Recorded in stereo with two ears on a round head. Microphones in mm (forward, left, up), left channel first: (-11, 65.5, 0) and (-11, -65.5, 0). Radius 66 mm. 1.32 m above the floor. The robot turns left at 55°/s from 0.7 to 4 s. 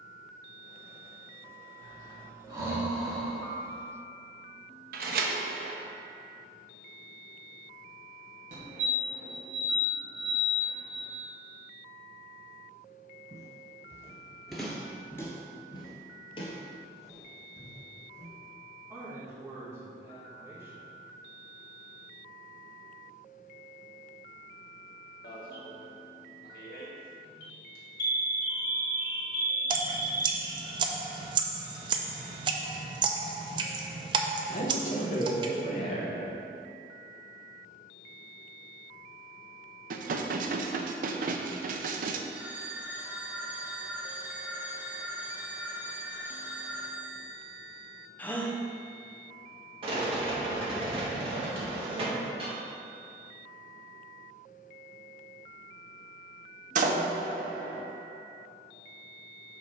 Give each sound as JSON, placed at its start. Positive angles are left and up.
{"t": 1.8, "sound": "breathing", "azimuth_deg": -110, "distance_m": 1.6}
{"t": 3.4, "sound": "a piano", "side_deg": 10, "distance_m": 1.0}
{"t": 4.9, "sound": "a door slam", "side_deg": -70, "distance_m": 1.0}
{"t": 8.5, "sound": "a fire alarm", "side_deg": -55, "distance_m": 2.0}
{"t": 13.3, "sound": "footsteps", "side_deg": -25, "distance_m": 2.0}
{"t": 18.9, "sound": "a man speaking", "side_deg": -20, "distance_m": 2.5}
{"t": 25.2, "sound": "an alarm", "side_deg": 75, "distance_m": 1.8}
{"t": 29.7, "sound": "dripping", "side_deg": -30, "distance_m": 0.6}
{"t": 34.5, "sound": "a man speaking", "side_deg": 50, "distance_m": 1.7}
{"t": 39.9, "sound": "dishes clattering", "side_deg": -60, "distance_m": 0.6}
{"t": 42.3, "sound": "a phone ringing", "side_deg": -10, "distance_m": 1.5}
{"t": 48.2, "sound": "a gasp", "side_deg": 10, "distance_m": 0.8}
{"t": 49.8, "sound": "a rattle", "side_deg": -40, "distance_m": 1.8}
{"t": 56.8, "sound": "a door slam", "side_deg": -60, "distance_m": 1.3}